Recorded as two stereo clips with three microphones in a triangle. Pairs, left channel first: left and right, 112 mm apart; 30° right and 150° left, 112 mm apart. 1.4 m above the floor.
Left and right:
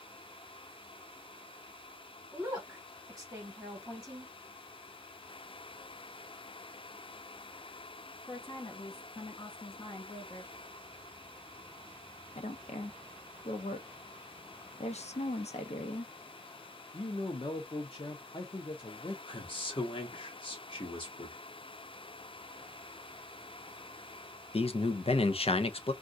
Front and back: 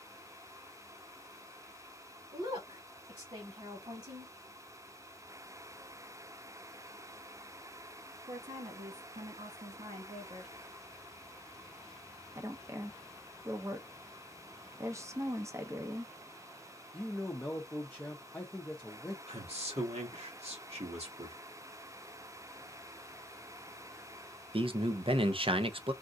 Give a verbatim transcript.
"Look!" exclaimed Harold, pointing. For a time at least, Clement Austin's mind wavered. "I don't care. We'll work. There's snow in Siberia." "You know, Melif, old chap, I think that's a wreck." "I'm so anxious," she whispered. "These new Benenschein expl-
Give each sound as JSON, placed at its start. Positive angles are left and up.
{"t": 2.3, "sound": "a woman speaking", "azimuth_deg": -175, "distance_m": 1.2}
{"t": 8.3, "sound": "a woman speaking", "azimuth_deg": 145, "distance_m": 0.8}
{"t": 12.3, "sound": "a woman speaking", "azimuth_deg": 90, "distance_m": 0.8}
{"t": 16.9, "sound": "a man speaking", "azimuth_deg": 45, "distance_m": 0.7}
{"t": 19.3, "sound": "a man speaking", "azimuth_deg": 130, "distance_m": 1.4}
{"t": 24.5, "sound": "a man speaking", "azimuth_deg": 115, "distance_m": 0.6}